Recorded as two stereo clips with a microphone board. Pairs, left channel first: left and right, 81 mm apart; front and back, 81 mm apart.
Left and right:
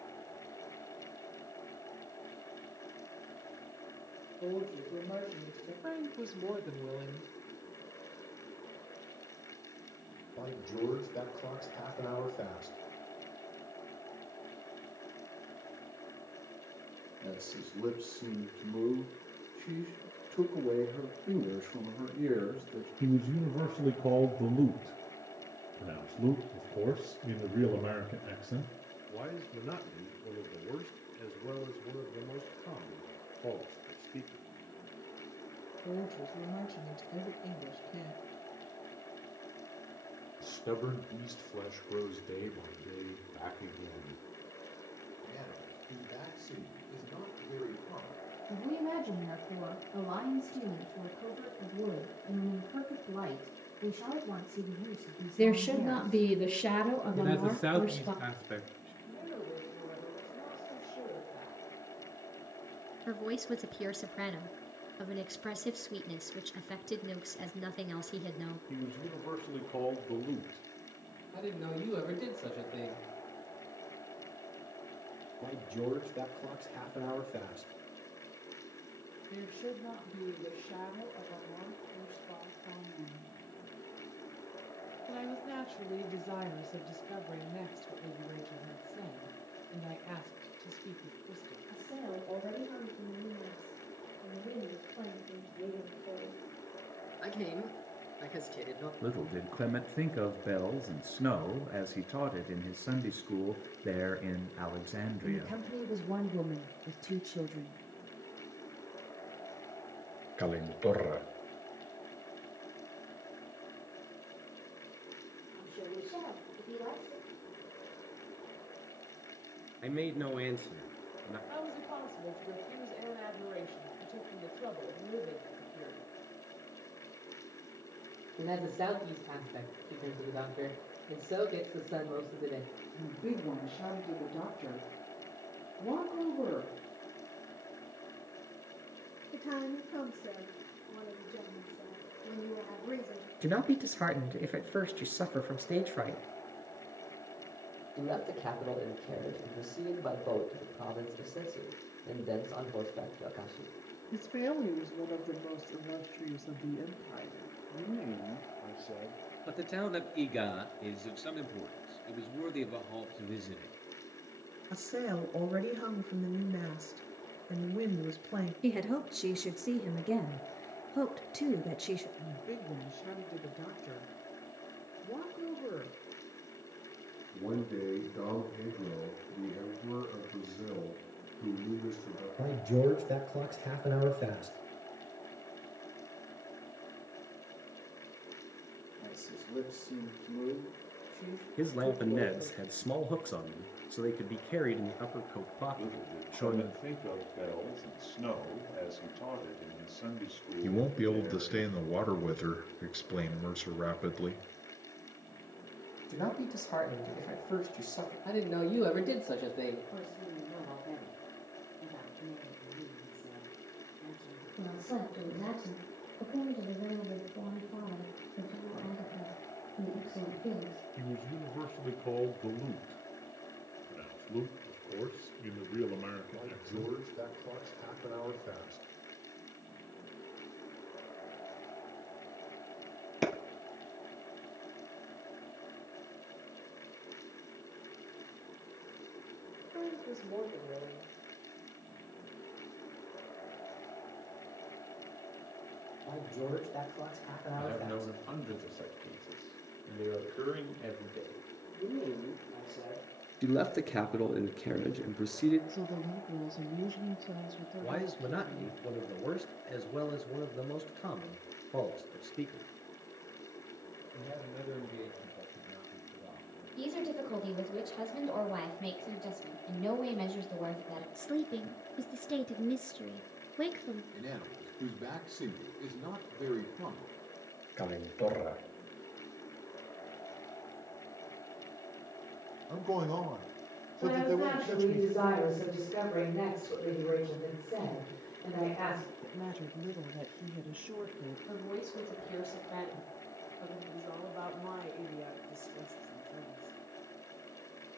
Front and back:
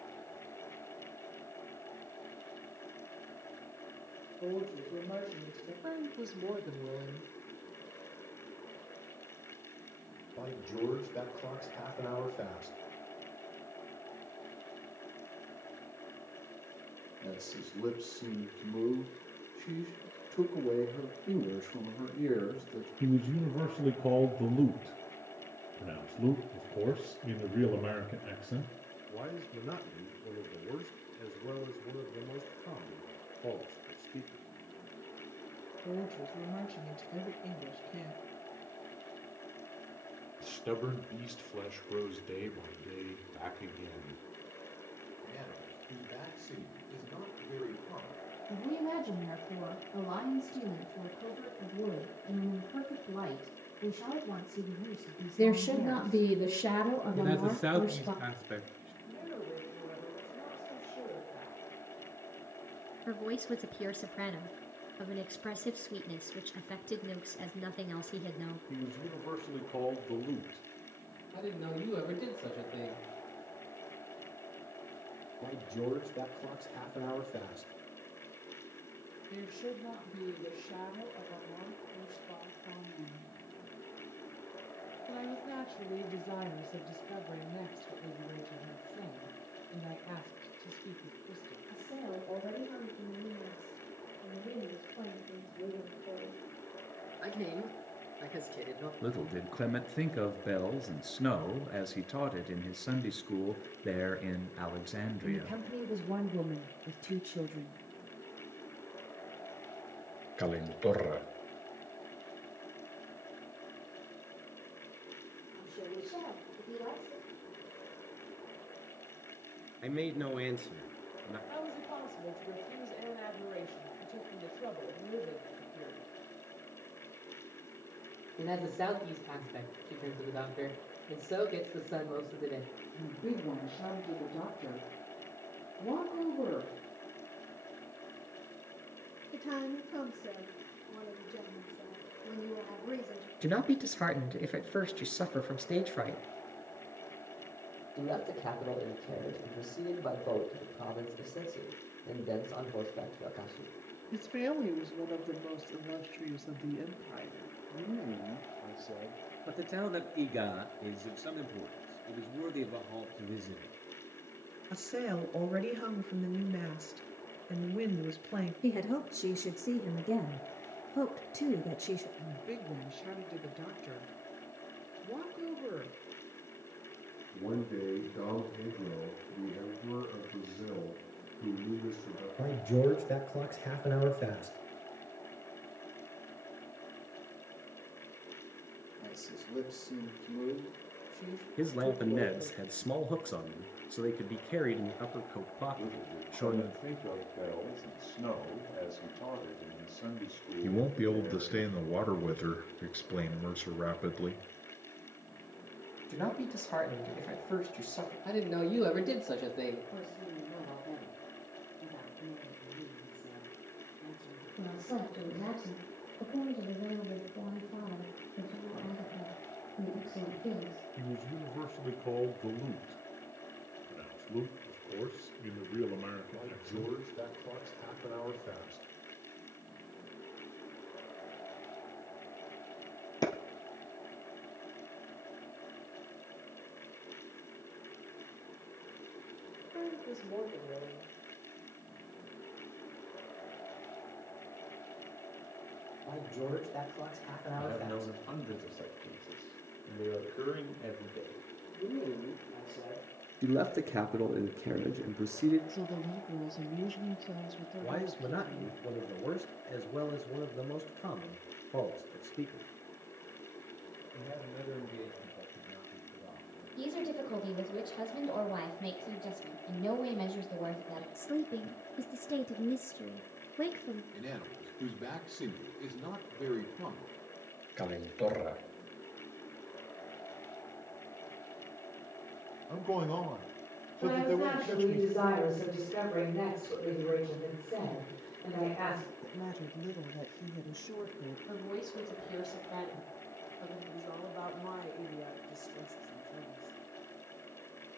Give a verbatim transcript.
Told you, the Martians, the bank was more than willing. By George, that clock's half an hour fast. As his lips seemed to move, she took away her fingers from her ears. That he was universally called the Lute. Pronounced Lute, of course, in a real American accent. Why is monotony one of the worst as well as one of the most common faults of speaking? Soldiers were marching into every English camp. The stubborn beast flesh grows day by day back again. Adolf, whose back seat is not very hard. If we imagine, therefore, a lion stealing through a covert of wood in an imperfect light, we shall at once see the use of these. There should hairs. Not be the shadow of it a mark or spot. It has a southeast aspect. Merowith, however, was not so sure of that. Her voice was a pure soprano, of an expressive sweetness which affected Noakes as nothing else he had known. He was universally called the Lute. I didn't know you ever did such a thing. By George, that clock's half an hour fast. There should not be the shadow of a mark or spot on him. But I was naturally desirous of discovering next what Lady Rachel had said, and I asked to speak with Crystal. A sail already hung from the mast, and the wind was playing things wiggling cold. I came. I hesitated not. Little did Clement think of bells and snow as he taught it in his Sunday school there in Alexandria. In the company was one woman with two children. Calentorra. I'm sure we shall, if he likes it. I made no answer. And I... How is it possible to refuse an admiration for taking the trouble of living at the period? It has a southeast aspect, she turned to the doctor, and so gets the sun most of the day. And the big one shouted to the doctor, "Walk over." The time will come, sir, one of the gentlemen said, when you will have reason to... Do not be disheartened if at first you suffer from stage fright. He left the capital in a carriage and proceeded by boat to the province of Sicily, and thence on horseback to Acassia. His family was one of the most illustrious of the empire. You mean, I said. But the town of Iga is of some importance. It was worthy of a halt to visit it. A sail already hung from the new mast, and the wind was playing. He had hoped she should see him again. Hoped, too, that she should... And the big one shouted to the doctor, "Walk over." One day, Dom Pedro, the Emperor of Brazil, who knew Mister Bell... By George, that clock's half an hour fast. As his lips seemed to move, she... His lamp and nets had small hooks on them, so they could be carried in the upper coat pocket, showing that... think of bells and snow as he taught it in his Sunday school. You won't be able to stay in the water with her, explained Mercer rapidly. Do not be disheartened if at first you suffer. I didn't know you ever did such a thing. Of course, you knew that already, about the man who had said, answering. Well, certainly it was accident. The point of the venerable form followed the fellow Agatha and the excellent Phyllis. He was universally called the Lute. Pronounced Lute, of course, in the real American accent. George, that clock's half an hour fast. Frank was more than willing. By George, that clock's half an hour fast. I have known of hundreds of such cases, and they are occurring every day. You mean, I said. He left the capital in a carriage and proceeded... So the little girls amuse themselves with their... Why is monotony one of the worst as well as one of the most common faults of speaker? He had another engagement that could not be put off. These are difficulties with which husband or wife makes an adjustment, and no way measures the worth of that. Sleeping is the state of mystery. Wakefulness. An animal whose back seat is not very prominent. Calentorra. I'm going on. So but that I was naturally desirous of discovering next what Lady Rachel had said, and I asked. It mattered little that he had assured her. Her voice was a pure soprano, but it was all about my idiotic distresses and troubles.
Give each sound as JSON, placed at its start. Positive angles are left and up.
{"t": 4.4, "sound": "a woman speaking", "azimuth_deg": 40, "distance_m": 5.0}
{"t": 5.8, "sound": "a woman speaking", "azimuth_deg": -160, "distance_m": 2.5}
{"t": 10.4, "sound": "a man speaking", "azimuth_deg": 55, "distance_m": 4.0}
{"t": 17.2, "sound": "a man speaking", "azimuth_deg": -30, "distance_m": 6.0}
{"t": 23.0, "sound": "a man speaking", "azimuth_deg": -80, "distance_m": 1.9}
{"t": 29.1, "sound": "a man speaking", "azimuth_deg": 20, "distance_m": 1.6}
{"t": 35.8, "sound": "a woman speaking", "azimuth_deg": 75, "distance_m": 3.5}
{"t": 40.4, "sound": "a man speaking", "azimuth_deg": 80, "distance_m": 1.9}
{"t": 45.2, "sound": "a man speaking", "azimuth_deg": 55, "distance_m": 5.0}
{"t": 48.5, "sound": "a woman speaking", "azimuth_deg": -35, "distance_m": 5.0}
{"t": 55.4, "sound": "a woman speaking", "azimuth_deg": 15, "distance_m": 2.5}
{"t": 57.1, "sound": "a man speaking", "azimuth_deg": -130, "distance_m": 1.6}
{"t": 59.0, "sound": "a woman speaking", "azimuth_deg": 55, "distance_m": 7.5}
{"t": 63.1, "sound": "a woman speaking", "azimuth_deg": -10, "distance_m": 1.1}
{"t": 68.7, "sound": "a man speaking", "azimuth_deg": 25, "distance_m": 3.5}
{"t": 71.3, "sound": "a man speaking", "azimuth_deg": 0, "distance_m": 7.0}
{"t": 75.4, "sound": "a man speaking", "azimuth_deg": -25, "distance_m": 3.5}
{"t": 79.3, "sound": "a woman speaking", "azimuth_deg": 20, "distance_m": 4.5}
{"t": 85.1, "sound": "a woman speaking", "azimuth_deg": -5, "distance_m": 3.0}
{"t": 91.7, "sound": "a woman speaking", "azimuth_deg": 15, "distance_m": 5.5}
{"t": 97.2, "sound": "a man speaking", "azimuth_deg": 150, "distance_m": 1.8}
{"t": 99.0, "sound": "a man speaking", "azimuth_deg": -85, "distance_m": 1.4}
{"t": 105.2, "sound": "a woman speaking", "azimuth_deg": -110, "distance_m": 1.8}
{"t": 110.4, "sound": "a man speaking", "azimuth_deg": -110, "distance_m": 1.1}
{"t": 115.5, "sound": "a woman speaking", "azimuth_deg": 25, "distance_m": 6.0}
{"t": 119.8, "sound": "a man speaking", "azimuth_deg": -125, "distance_m": 1.2}
{"t": 121.5, "sound": "a woman speaking", "azimuth_deg": -25, "distance_m": 6.5}
{"t": 128.4, "sound": "a man speaking", "azimuth_deg": -75, "distance_m": 3.5}
{"t": 132.9, "sound": "a woman speaking", "azimuth_deg": 5, "distance_m": 4.0}
{"t": 139.3, "sound": "a woman speaking", "azimuth_deg": 40, "distance_m": 4.0}
{"t": 143.4, "sound": "a man speaking", "azimuth_deg": -60, "distance_m": 1.5}
{"t": 148.0, "sound": "a man speaking", "azimuth_deg": -10, "distance_m": 5.5}
{"t": 154.1, "sound": "a woman speaking", "azimuth_deg": 95, "distance_m": 1.4}
{"t": 157.7, "sound": "a man speaking", "azimuth_deg": -160, "distance_m": 1.7}
{"t": 159.5, "sound": "a man speaking", "azimuth_deg": 170, "distance_m": 1.4}
{"t": 164.7, "sound": "a woman speaking", "azimuth_deg": -100, "distance_m": 1.9}
{"t": 168.6, "sound": "a woman speaking", "azimuth_deg": -5, "distance_m": 1.4}
{"t": 172.2, "sound": "a woman speaking", "azimuth_deg": 100, "distance_m": 1.7}
{"t": 177.3, "sound": "a man speaking", "azimuth_deg": 5, "distance_m": 7.5}
{"t": 182.4, "sound": "a man speaking", "azimuth_deg": -60, "distance_m": 7.5}
{"t": 189.0, "sound": "a man speaking", "azimuth_deg": 35, "distance_m": 4.0}
{"t": 191.6, "sound": "a man speaking", "azimuth_deg": 50, "distance_m": 1.1}
{"t": 195.8, "sound": "a man speaking", "azimuth_deg": 0, "distance_m": 3.0}
{"t": 200.6, "sound": "a man speaking", "azimuth_deg": 25, "distance_m": 1.2}
{"t": 206.1, "sound": "a man speaking", "azimuth_deg": 60, "distance_m": 4.5}
{"t": 208.2, "sound": "a man speaking", "azimuth_deg": 35, "distance_m": 3.5}
{"t": 209.9, "sound": "a woman speaking", "azimuth_deg": 10, "distance_m": 4.5}
{"t": 214.6, "sound": "a woman speaking", "azimuth_deg": 25, "distance_m": 8.5}
{"t": 221.0, "sound": "a man speaking", "azimuth_deg": 35, "distance_m": 2.0}
{"t": 226.3, "sound": "a man speaking", "azimuth_deg": -60, "distance_m": 5.0}
{"t": 233.2, "sound": "a clap", "azimuth_deg": 0, "distance_m": 1.7}
{"t": 239.7, "sound": "a woman speaking", "azimuth_deg": -45, "distance_m": 7.0}
{"t": 246.1, "sound": "a man speaking", "azimuth_deg": 45, "distance_m": 5.5}
{"t": 247.6, "sound": "a man speaking", "azimuth_deg": -5, "distance_m": 8.0}
{"t": 251.7, "sound": "a man speaking", "azimuth_deg": -10, "distance_m": 7.0}
{"t": 253.4, "sound": "a man speaking", "azimuth_deg": 175, "distance_m": 1.6}
{"t": 255.7, "sound": "a woman speaking", "azimuth_deg": -90, "distance_m": 2.5}
{"t": 257.8, "sound": "a man speaking", "azimuth_deg": 10, "distance_m": 1.9}
{"t": 264.1, "sound": "a man speaking", "azimuth_deg": -20, "distance_m": 4.5}
{"t": 266.8, "sound": "a woman speaking", "azimuth_deg": -5, "distance_m": 9.0}
{"t": 271.1, "sound": "a woman speaking", "azimuth_deg": 20, "distance_m": 1.2}
{"t": 274.1, "sound": "a man speaking", "azimuth_deg": -75, "distance_m": 3.0}
{"t": 277.8, "sound": "a man speaking", "azimuth_deg": 85, "distance_m": 1.7}
{"t": 282.7, "sound": "a man speaking", "azimuth_deg": -65, "distance_m": 1.9}
{"t": 284.0, "sound": "a woman speaking", "azimuth_deg": 40, "distance_m": 8.5}
{"t": 289.2, "sound": "a woman speaking", "azimuth_deg": -20, "distance_m": 2.0}
{"t": 291.5, "sound": "a woman speaking", "azimuth_deg": 30, "distance_m": 9.5}
{"t": 293.9, "sound": "a woman speaking", "azimuth_deg": -35, "distance_m": 6.0}